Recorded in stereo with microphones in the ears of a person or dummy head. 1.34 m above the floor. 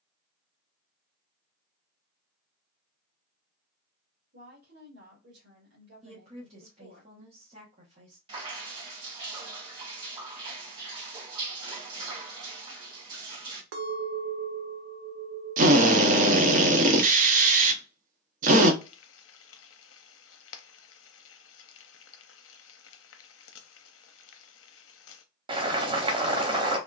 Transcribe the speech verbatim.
He approved his faithfulness, sacrificed.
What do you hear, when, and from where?
4.3 s a woman speaking: 70° right (ahead or behind), 1.5 m
6.0 s a woman speaking: 40° right (ahead or behind), 1.1 m
8.3 s dripping: 30° right (ahead or behind), 2 m
13.7 s a clink: 70° right (ahead or behind), 0.7 m
15.6 s a drill: 50° right (ahead or behind), 0.8 m
18.8 s frying: 65° left (ahead or behind), 0.5 m
25.5 s boiling: 25° right (ahead or behind), 0.7 m